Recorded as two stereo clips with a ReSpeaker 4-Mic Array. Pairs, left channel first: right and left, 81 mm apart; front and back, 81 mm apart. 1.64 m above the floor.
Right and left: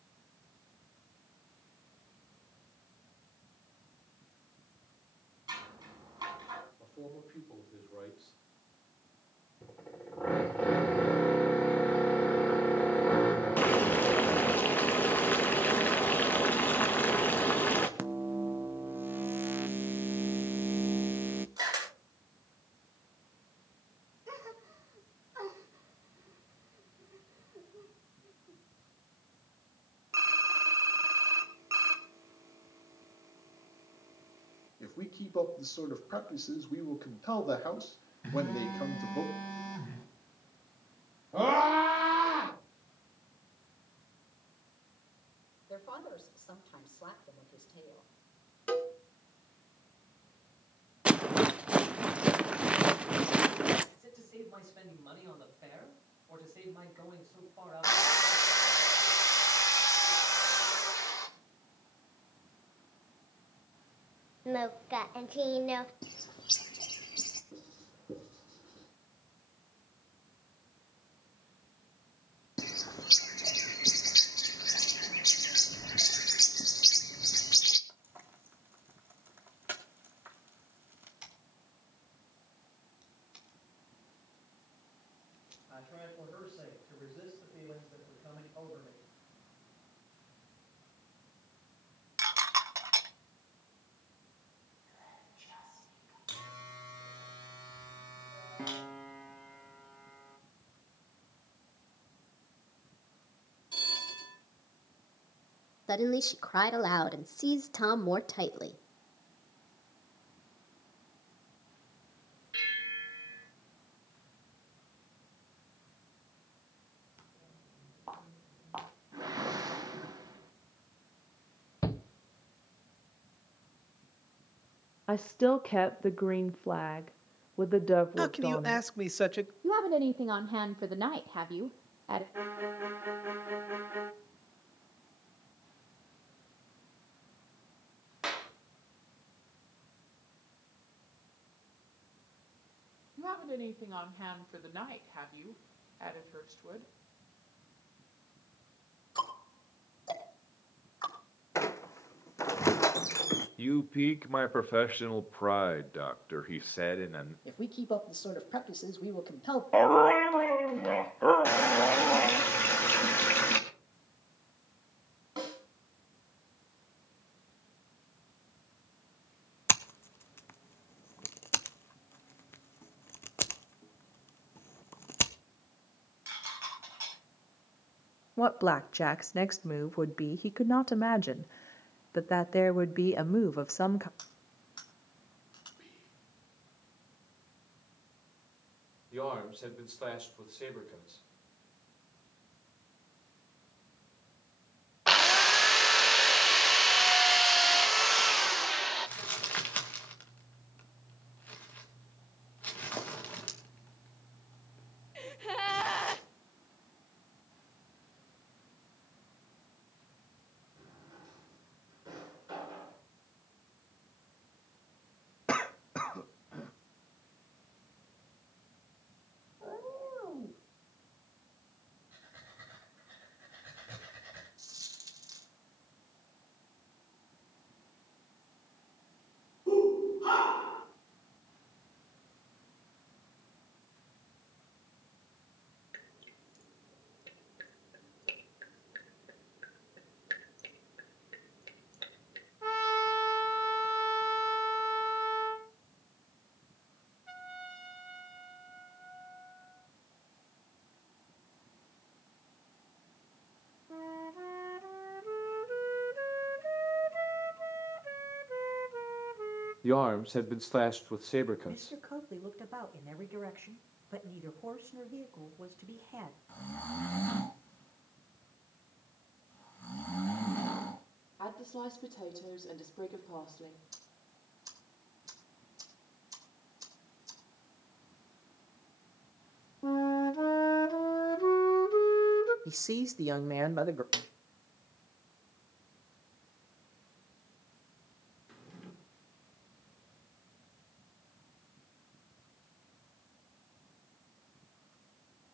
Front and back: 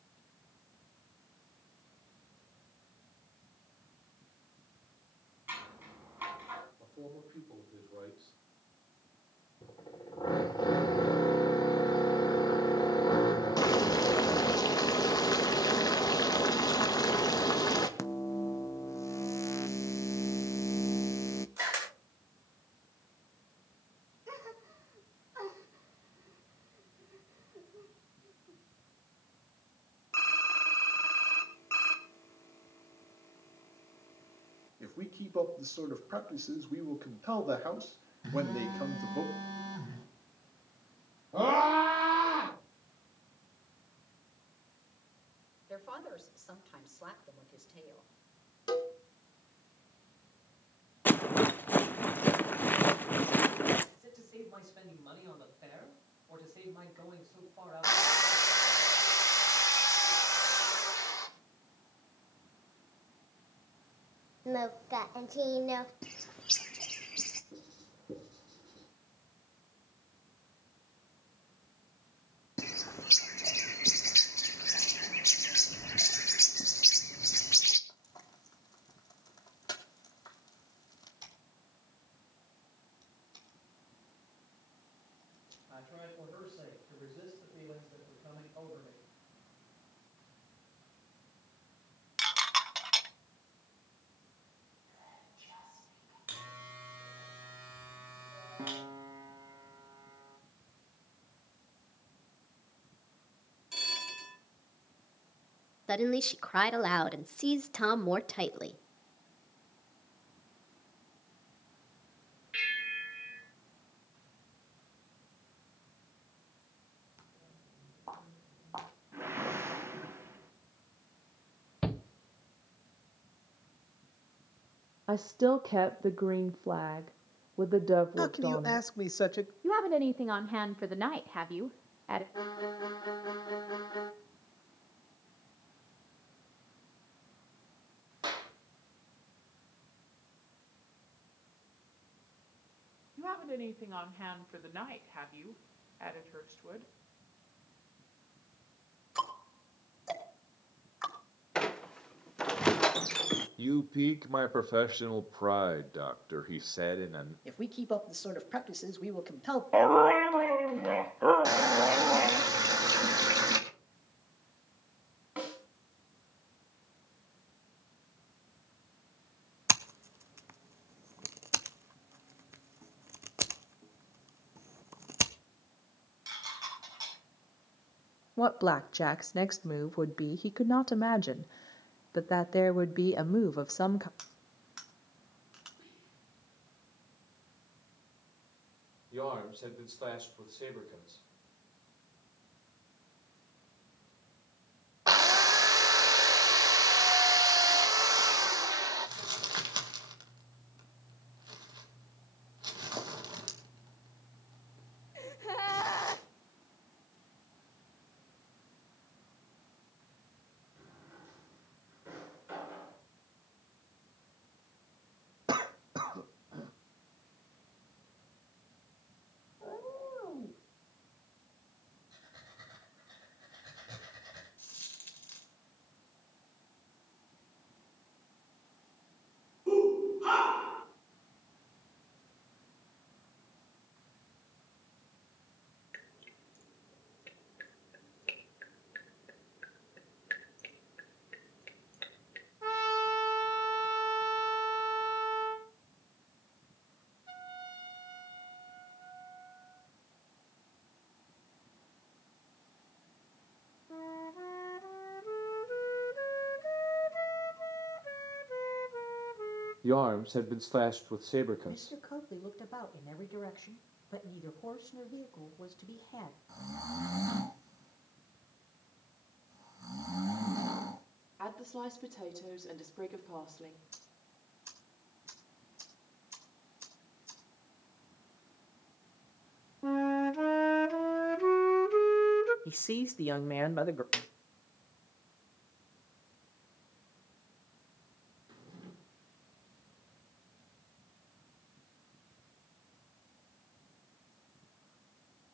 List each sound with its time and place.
5.5 s scissors: 120° left, 9 m
6.8 s a man speaking: 175° left, 6.5 m
9.6 s a drill: 20° right, 3.5 m
13.6 s boiling: 25° right, 1.5 m
18.0 s a microwave: 35° left, 0.6 m
21.6 s a camera shutter: 130° left, 8 m
24.3 s a gasp: 135° left, 2 m
30.1 s typing on a keyboard: 50° left, 2 m
34.8 s a man speaking: 130° right, 3 m
38.2 s a phone buzzing: 155° right, 5.5 m
41.3 s a scream: 155° left, 8.5 m
45.7 s a woman speaking: 95° right, 5 m
48.7 s a cowbell: 20° right, 1.7 m
51.0 s a rattle: 35° left, 0.5 m
54.0 s a man speaking: 140° left, 9.5 m
57.8 s a drill: 45° right, 1.7 m
64.5 s singing: 155° left, 1.0 m
66.0 s a bird: 75° right, 0.9 m
67.5 s writing: 155° left, 9 m
72.6 s a bird: 50° right, 1.0 m
77.9 s frying: 30° left, 2.5 m
81.2 s scissors: 165° left, 3.5 m
85.7 s a man speaking: 160° left, 8.5 m
92.2 s dishes clattering: 95° left, 0.8 m
94.9 s whispering: 165° left, 6.5 m
96.3 s a buzzer: 120° left, 7.5 m
98.6 s a piano: straight behind, 1.5 m
103.7 s a bell: 95° right, 3.5 m
105.9 s a woman speaking: 75° right, 0.7 m
112.5 s a bell: 105° left, 4 m
117.2 s footsteps: 140° left, 2.5 m; by 118.9 s 160° left, 3 m
119.1 s a whoosh: 125° left, 1.3 m
121.8 s a shout: 80° right, 0.6 m
125.1 s a woman speaking: 165° right, 0.5 m
128.2 s a man speaking: straight ahead, 0.6 m
129.6 s a woman speaking: 110° left, 0.6 m
132.3 s a violin: 30° left, 0.7 m
138.2 s a clap: 170° left, 3 m
143.2 s a woman speaking: 125° left, 2 m
149.2 s ticking: 95° right, 5 m
151.6 s a squeak: 75° right, 0.7 m
153.6 s a man speaking: 160° right, 0.8 m
157.4 s a man speaking: 85° right, 2.5 m
159.7 s a dog barking: 140° right, 1.1 m
161.4 s a running tap: 150° right, 2 m
165.4 s a snare drum: 115° left, 6.5 m
169.7 s scissors: 140° right, 0.6 m
176.3 s dishes clattering: 145° left, 7 m
178.4 s a woman speaking: 35° right, 0.7 m
184.2 s cutlery clinking: 95° right, 2.5 m
185.8 s whispering: straight behind, 5.5 m
189.1 s a man speaking: 170° left, 5.5 m
195.1 s a drill: straight behind, 1.0 m
199.1 s crumpling: 160° right, 2.5 m
205.2 s a gasp: 10° right, 0.7 m
210.8 s a drawer: 125° left, 9 m
215.5 s a cough: 165° right, 0.9 m
219.6 s a cat meowing: 30° left, 2.5 m
222.1 s breathing: 155° left, 6 m
224.6 s a dropped coin: 60° left, 2.5 m
229.7 s a shout: 100° right, 5.5 m
235.9 s dripping: 65° left, 1.8 m
242.6 s a trumpet: 135° left, 4 m
247.3 s a trumpet: 165° left, 5.5 m
253.9 s a flute: 40° left, 0.5 m
259.8 s a man speaking: 175° right, 0.6 m
261.7 s a man speaking: 35° left, 1.9 m
266.5 s snoring: 150° right, 3 m
271.4 s a woman speaking: 105° right, 5 m
273.9 s ticking: 125° left, 3.5 m
279.8 s a flute: 85° right, 0.9 m
282.6 s a man speaking: 55° left, 0.7 m
284.1 s a snare drum: 75° left, 0.6 m
288.5 s a drawer: straight behind, 3 m